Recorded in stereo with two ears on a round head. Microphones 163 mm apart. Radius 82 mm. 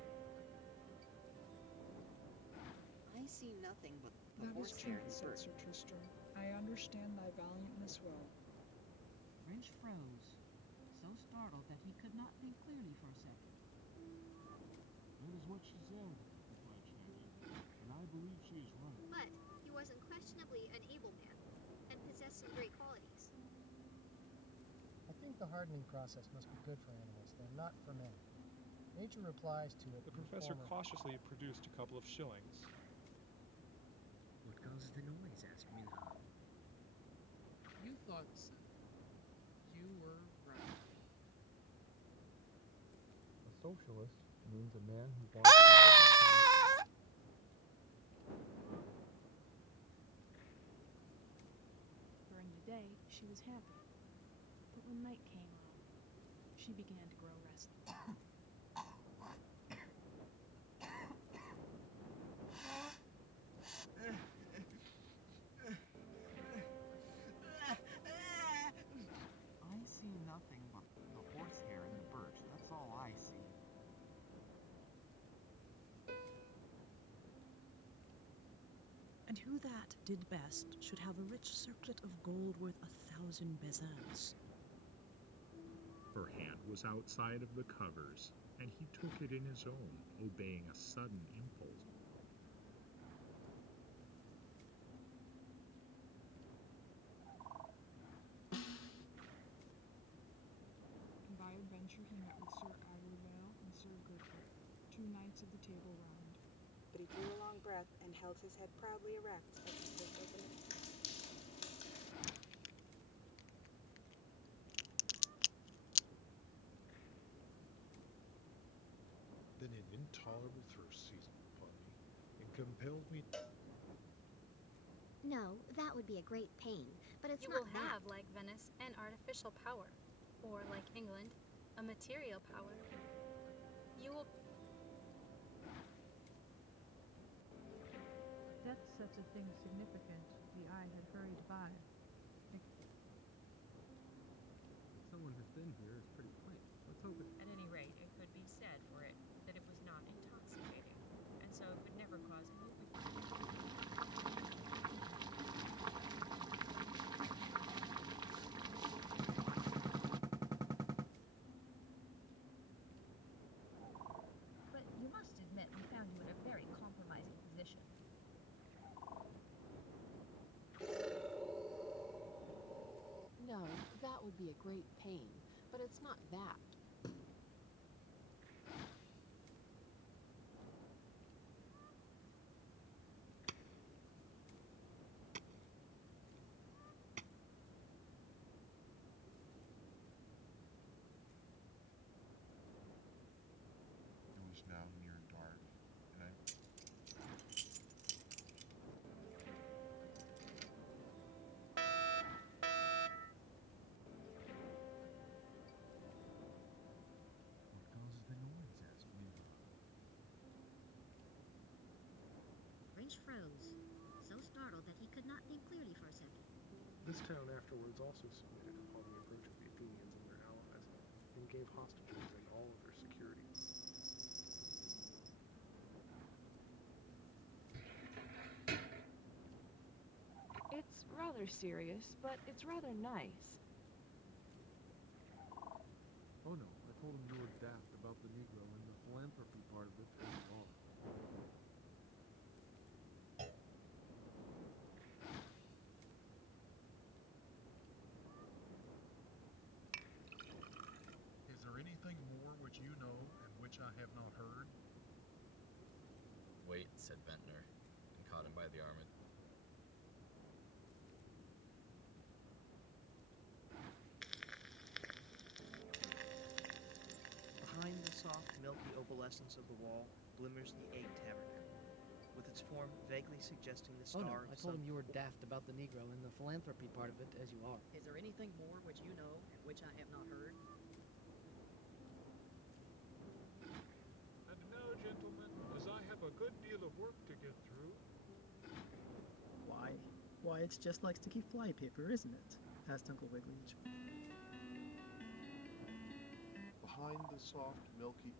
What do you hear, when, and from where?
3.1 s a man speaking: 45° right (ahead or behind)
4.4 s a woman speaking: 60° left (ahead or behind)
9.4 s a woman speaking: 70° right (ahead or behind)
15.2 s a man speaking: 35° right (ahead or behind)
19.1 s a woman speaking: 70° left (ahead or behind)
25.1 s a man speaking: 25° right (ahead or behind)
30.1 s a man speaking: 30° right (ahead or behind)
34.4 s a man speaking: 75° right (ahead or behind)
37.8 s a woman speaking: 55° left (ahead or behind)
43.5 s a man speaking: 30° right (ahead or behind)
45.4 s a scream: 20° right (ahead or behind)
52.3 s a woman speaking: 40° right (ahead or behind)
57.9 s throat clearing: 5° right (ahead or behind)
64.0 s crying: 45° right (ahead or behind)
69.6 s a man speaking: 10° left (ahead or behind)
76.1 s a piano: 55° right (ahead or behind)
79.3 s a woman speaking: 65° right (ahead or behind)
86.2 s a man speaking: 55° right (ahead or behind)
98.5 s a snare drum: 85° left
101.2 s a woman speaking: 40° left (ahead or behind)
106.9 s a woman speaking: 30° left (ahead or behind)
109.6 s dripping: 35° left (ahead or behind)
112.2 s a crack: 85° left
119.6 s a man speaking: 65° left (ahead or behind)
123.3 s a cowbell: 5° left (ahead or behind)
125.2 s a woman speaking: 60° left (ahead or behind)
127.4 s a woman speaking: centre (ahead or behind)
138.6 s a woman speaking: 75° right (ahead or behind)
144.9 s a man speaking: 60° left (ahead or behind)
147.4 s a woman speaking: 75° left (ahead or behind)
152.9 s boiling: 25° right (ahead or behind)
159.2 s a gunshot: 20° right (ahead or behind)
164.7 s a woman speaking: 80° left
170.8 s an explosion: 5° right (ahead or behind)
173.4 s a woman speaking: 25° left (ahead or behind)
177.0 s a thud: 25° left (ahead or behind)
183.5 s hammering: 40° right (ahead or behind)
194.3 s a man speaking: 45° right (ahead or behind)
196.5 s keys jangling: 40° right (ahead or behind)
201.8 s a fire alarm: 70° right (ahead or behind)
207.7 s a man speaking: 60° right (ahead or behind)
212.9 s a woman speaking: 80° left
217.0 s a man speaking: 70° left (ahead or behind)
223.5 s a bell: 5° right (ahead or behind)
227.7 s a cupboard door: 55° right (ahead or behind)
230.7 s a woman speaking: 10° left (ahead or behind)
236.4 s a man speaking: 80° right
243.4 s a clunk: 40° right (ahead or behind)
249.9 s a clink: 60° right (ahead or behind)
251.5 s a man speaking: 85° left
256.6 s a man speaking: 75° right (ahead or behind)
264.2 s frying: centre (ahead or behind)
265.9 s frying: 75° right (ahead or behind)
267.6 s a man speaking: 60° right (ahead or behind)
274.1 s a man speaking: 45° right (ahead or behind)
277.9 s a man speaking: 60° right (ahead or behind)
284.5 s a man speaking: 85° right
289.6 s a man speaking: 80° left
293.9 s a piano: 5° left (ahead or behind)
296.8 s a man speaking: 30° left (ahead or behind)